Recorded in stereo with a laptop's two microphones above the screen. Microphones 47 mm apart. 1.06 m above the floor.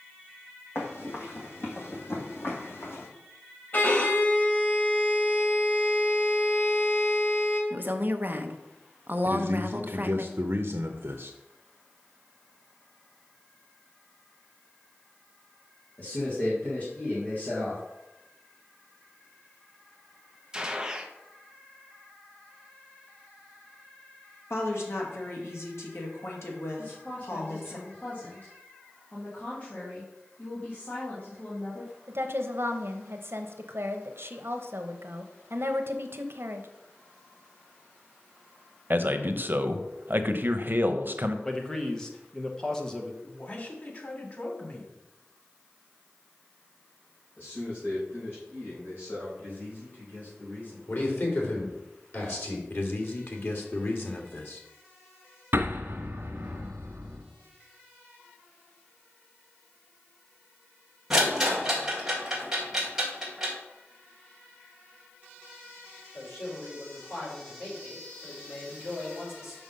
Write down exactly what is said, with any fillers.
It was only a rag, a long raveled fragment. Guess the reason of this. As soon as they had finished eating, they set off. Father's not very easy to get acquainted with. This prospect is unpleasant. On the contrary, you will be silent until another... The Duchess of Amiens had since declared that she also would go, and there were to be two carriages. As I did so, I could hear hails coming... By degrees, in the pauses of it, why should they try to drug me? As soon as they had finished eating, they set off. It is easy to guess the reason. What do you think of him? Asked he. It is easy to guess the reason of this. So chivalry was required to make it, so that they enjoy once the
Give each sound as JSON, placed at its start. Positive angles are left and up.
{"t": 0.8, "sound": "running footsteps", "side_deg": 65, "distance_m": 2.5}
{"t": 3.7, "sound": "a violin", "side_deg": 45, "distance_m": 3.0}
{"t": 7.7, "sound": "a woman speaking", "side_deg": -40, "distance_m": 0.6}
{"t": 9.2, "sound": "a man speaking", "side_deg": -65, "distance_m": 0.7}
{"t": 16.0, "sound": "a man speaking", "side_deg": 35, "distance_m": 1.6}
{"t": 20.5, "sound": "a gunshot", "side_deg": -10, "distance_m": 0.6}
{"t": 24.5, "sound": "a woman speaking", "side_deg": 70, "distance_m": 1.9}
{"t": 26.8, "sound": "a woman speaking", "side_deg": 40, "distance_m": 1.7}
{"t": 32.1, "sound": "a woman speaking", "side_deg": -60, "distance_m": 0.9}
{"t": 38.9, "sound": "a man speaking", "side_deg": -50, "distance_m": 0.8}
{"t": 41.4, "sound": "a man speaking", "side_deg": 15, "distance_m": 0.9}
{"t": 43.2, "sound": "a man speaking", "side_deg": 40, "distance_m": 3.0}
{"t": 47.4, "sound": "a man speaking", "side_deg": 50, "distance_m": 4.5}
{"t": 49.4, "sound": "a man speaking", "side_deg": 45, "distance_m": 3.5}
{"t": 50.9, "sound": "a man speaking", "side_deg": 55, "distance_m": 3.5}
{"t": 52.7, "sound": "a man speaking", "side_deg": 50, "distance_m": 1.7}
{"t": 55.5, "sound": "an explosion", "side_deg": -50, "distance_m": 1.5}
{"t": 61.1, "sound": "a rattle", "side_deg": -10, "distance_m": 1.9}
{"t": 66.1, "sound": "a man speaking", "side_deg": 80, "distance_m": 4.0}